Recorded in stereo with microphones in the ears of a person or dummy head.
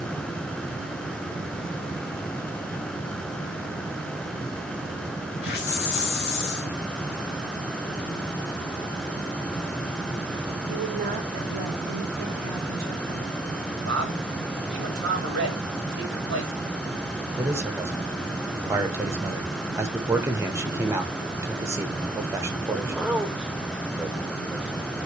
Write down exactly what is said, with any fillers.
What is her husband? Inquired Teddy's mother. As with work in hand, she came out and took a seat in the old-fashioned porter's chair.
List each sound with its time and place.
5.4 s a hiss: 65° left (ahead or behind), 2 m
10.7 s a woman speaking: 45° right (ahead or behind), 4 m
13.8 s a man speaking: 60° right (ahead or behind), 3.5 m
17.4 s a man speaking: 15° right (ahead or behind), 1.6 m
22.7 s a man speaking: centre (ahead or behind), 1.8 m